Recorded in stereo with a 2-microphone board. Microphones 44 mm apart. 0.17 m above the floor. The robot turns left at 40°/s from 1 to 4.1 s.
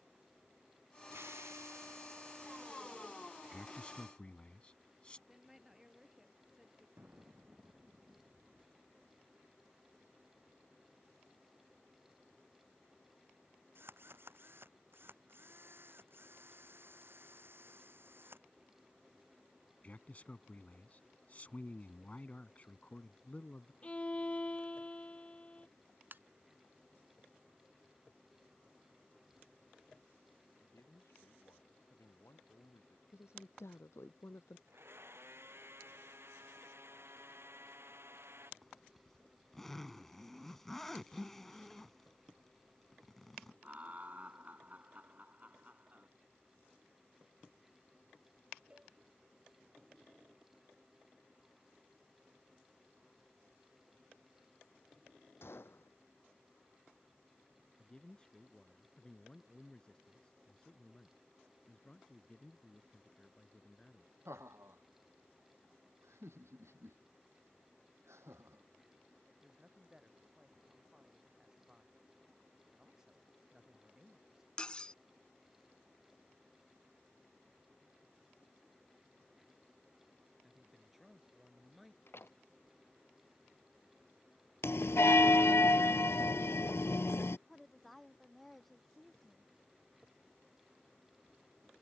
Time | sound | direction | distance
1.1 | a hiss | 60° right | ?
3.5 | a man speaking | 20° left (ahead or behind) | ?
5.3 | a woman speaking | 10° right (ahead or behind) | ?
7.0 | an explosion | 40° right (ahead or behind) | ?
13.8 | a drill | 55° right (ahead or behind) | ?
19.8 | a man speaking | 35° left (ahead or behind) | ?
23.8 | a violin | 30° left (ahead or behind) | ?
26.1 | a ringtone | 55° right (ahead or behind) | ?
30.6 | a man speaking | 85° left | ?
33.1 | a woman speaking | 75° left (ahead or behind) | ?
34.7 | a blender | 65° right (ahead or behind) | ?
38.6 | a zipper | 5° left (ahead or behind) | ?
43.6 | laughter | 40° right (ahead or behind) | ?
48.7 | a cowbell | 20° right (ahead or behind) | ?
55.4 | a gunshot | 65° left (ahead or behind) | ?
57.8 | a man speaking | 20° left (ahead or behind) | ?
64.2 | laughter | 80° right | ?
69.4 | a man speaking | 15° right (ahead or behind) | ?
74.6 | cutlery clinking | 20° left (ahead or behind) | ?
80.4 | a man speaking | 5° right (ahead or behind) | ?
82.1 | a door slam | 60° left (ahead or behind) | ?
84.6 | a bell | 75° left (ahead or behind) | ?
87.5 | a woman speaking | 5° left (ahead or behind) | ?